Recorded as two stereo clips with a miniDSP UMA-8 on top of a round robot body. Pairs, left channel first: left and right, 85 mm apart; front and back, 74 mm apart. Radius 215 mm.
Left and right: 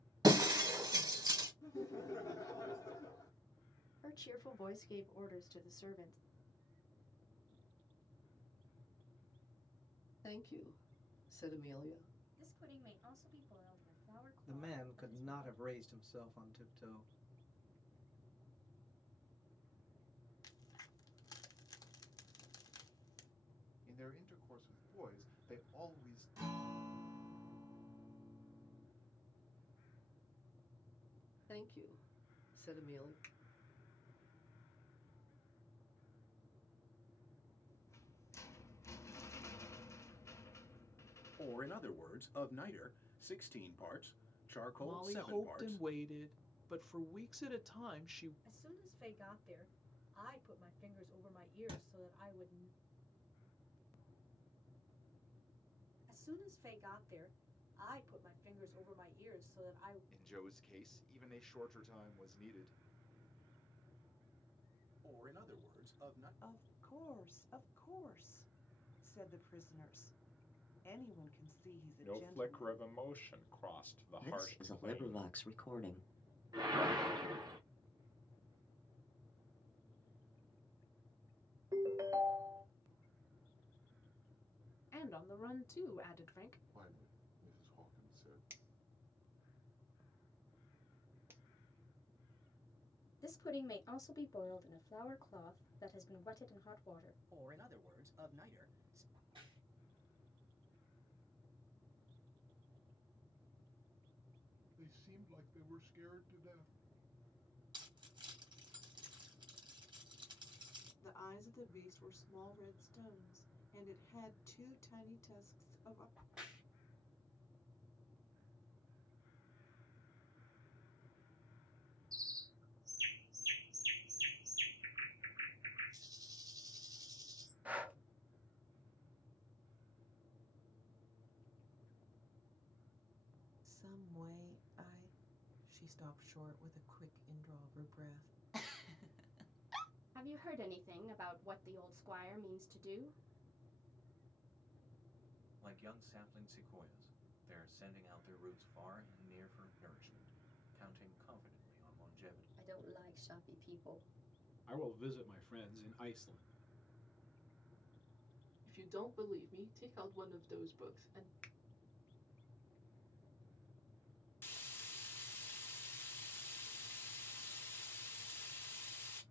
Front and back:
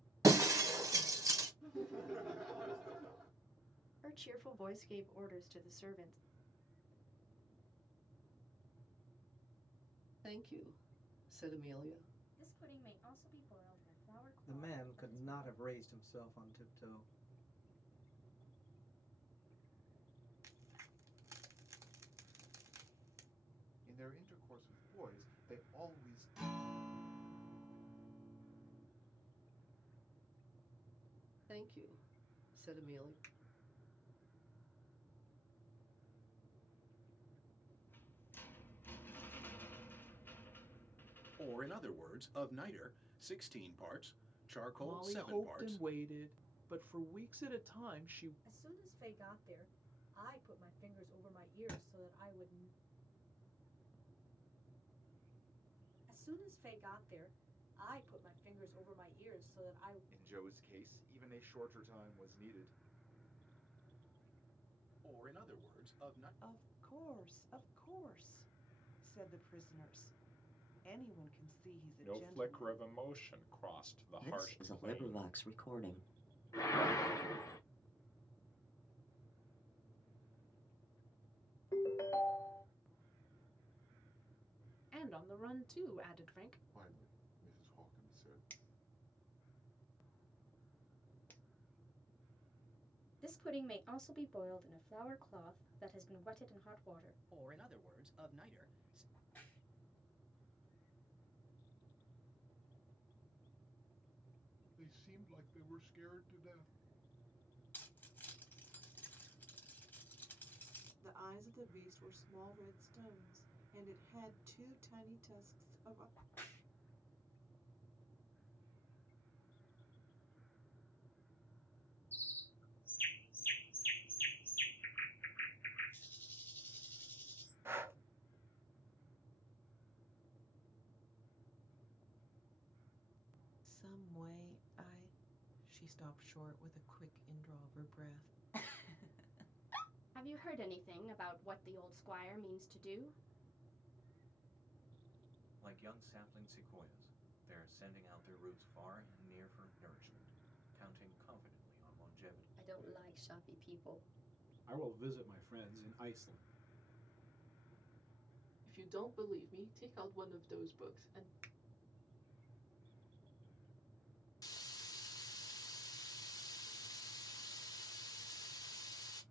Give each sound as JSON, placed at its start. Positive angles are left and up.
{"t": 0.2, "sound": "breaking glass", "azimuth_deg": -130, "distance_m": 1.3}
{"t": 1.6, "sound": "laughter", "azimuth_deg": 100, "distance_m": 1.0}
{"t": 4.0, "sound": "a woman speaking", "azimuth_deg": 90, "distance_m": 1.3}
{"t": 10.2, "sound": "a woman speaking", "azimuth_deg": 105, "distance_m": 1.6}
{"t": 12.4, "sound": "a woman speaking", "azimuth_deg": -50, "distance_m": 1.7}
{"t": 14.5, "sound": "a man speaking", "azimuth_deg": -10, "distance_m": 1.0}
{"t": 20.4, "sound": "a crack", "azimuth_deg": 135, "distance_m": 0.6}
{"t": 23.9, "sound": "a man speaking", "azimuth_deg": 145, "distance_m": 1.4}
{"t": 26.4, "sound": "a guitar", "azimuth_deg": -100, "distance_m": 1.8}
{"t": 31.5, "sound": "a woman speaking", "azimuth_deg": 135, "distance_m": 1.1}
{"t": 33.2, "sound": "a finger snap", "azimuth_deg": 40, "distance_m": 1.6}
{"t": 37.7, "sound": "a rattle", "azimuth_deg": 50, "distance_m": 0.6}
{"t": 41.4, "sound": "a man speaking", "azimuth_deg": 90, "distance_m": 0.9}
{"t": 44.8, "sound": "a woman speaking", "azimuth_deg": -170, "distance_m": 0.9}
{"t": 48.5, "sound": "a woman speaking", "azimuth_deg": -155, "distance_m": 1.1}
{"t": 51.7, "sound": "a thud", "azimuth_deg": -70, "distance_m": 0.9}
{"t": 56.1, "sound": "a woman speaking", "azimuth_deg": -125, "distance_m": 1.9}
{"t": 60.1, "sound": "a man speaking", "azimuth_deg": 170, "distance_m": 0.9}
{"t": 65.0, "sound": "a man speaking", "azimuth_deg": -110, "distance_m": 1.2}
{"t": 66.4, "sound": "a woman speaking", "azimuth_deg": 60, "distance_m": 0.9}
{"t": 72.0, "sound": "a man speaking", "azimuth_deg": 55, "distance_m": 0.9}
{"t": 74.2, "sound": "a man speaking", "azimuth_deg": 35, "distance_m": 1.0}
{"t": 76.5, "sound": "a whoosh", "azimuth_deg": -50, "distance_m": 0.8}
{"t": 81.7, "sound": "a ringtone", "azimuth_deg": -45, "distance_m": 0.6}
{"t": 84.9, "sound": "a woman speaking", "azimuth_deg": 75, "distance_m": 1.0}
{"t": 86.7, "sound": "a man speaking", "azimuth_deg": -105, "distance_m": 1.5}
{"t": 88.5, "sound": "a finger snap", "azimuth_deg": -50, "distance_m": 1.1}
{"t": 93.2, "sound": "a woman speaking", "azimuth_deg": 80, "distance_m": 1.0}
{"t": 97.3, "sound": "a man speaking", "azimuth_deg": -105, "distance_m": 0.9}
{"t": 99.1, "sound": "a crack", "azimuth_deg": -70, "distance_m": 1.5}
{"t": 104.8, "sound": "a man speaking", "azimuth_deg": -95, "distance_m": 0.9}
{"t": 107.7, "sound": "keys jangling", "azimuth_deg": -65, "distance_m": 1.6}
{"t": 111.0, "sound": "a woman speaking", "azimuth_deg": 130, "distance_m": 1.2}
{"t": 116.2, "sound": "a crack", "azimuth_deg": -20, "distance_m": 1.6}
{"t": 122.1, "sound": "a bird", "azimuth_deg": -55, "distance_m": 0.8}
{"t": 127.7, "sound": "breathing", "azimuth_deg": -150, "distance_m": 0.6}
{"t": 133.7, "sound": "a woman speaking", "azimuth_deg": -80, "distance_m": 1.0}
{"t": 138.5, "sound": "a giggle", "azimuth_deg": -5, "distance_m": 0.7}
{"t": 140.2, "sound": "a woman speaking", "azimuth_deg": -70, "distance_m": 1.0}
{"t": 145.6, "sound": "a man speaking", "azimuth_deg": -140, "distance_m": 1.3}
{"t": 152.6, "sound": "a woman speaking", "azimuth_deg": -95, "distance_m": 1.4}
{"t": 154.7, "sound": "a man speaking", "azimuth_deg": 170, "distance_m": 1.1}
{"t": 158.7, "sound": "a woman speaking", "azimuth_deg": -115, "distance_m": 1.5}
{"t": 161.4, "sound": "a finger snap", "azimuth_deg": 155, "distance_m": 0.7}
{"t": 164.4, "sound": "frying", "azimuth_deg": 30, "distance_m": 0.8}